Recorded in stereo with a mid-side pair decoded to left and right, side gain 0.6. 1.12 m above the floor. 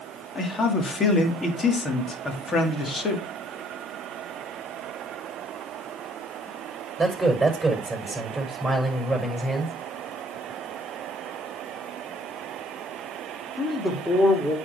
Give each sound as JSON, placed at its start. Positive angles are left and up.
{"t": 0.3, "sound": "a man speaking", "azimuth_deg": 30, "distance_m": 2.5}
{"t": 7.0, "sound": "a man speaking", "azimuth_deg": -5, "distance_m": 5.0}
{"t": 13.6, "sound": "a man speaking", "azimuth_deg": 20, "distance_m": 3.0}